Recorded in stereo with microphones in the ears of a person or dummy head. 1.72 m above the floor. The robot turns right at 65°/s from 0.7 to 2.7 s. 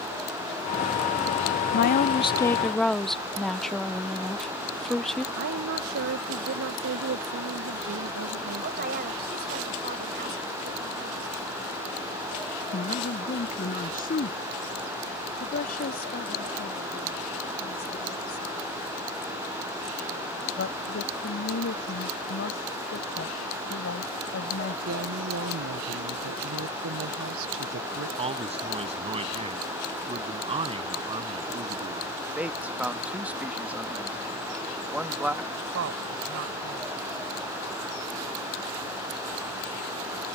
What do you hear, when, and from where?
1.7 s a woman speaking: 115° left; by 5.2 s 175° left
5.3 s a woman speaking: 55° right (ahead or behind)
8.6 s a woman speaking: 55° right (ahead or behind)
12.7 s a man speaking: 45° left (ahead or behind)
15.4 s a woman speaking: 50° left (ahead or behind)
20.6 s a woman speaking: 70° left (ahead or behind)
24.9 s a woman speaking: 80° right
28.2 s a man speaking: 25° right (ahead or behind)
32.4 s a man speaking: 5° right (ahead or behind)
35.6 s a woman speaking: 55° right (ahead or behind)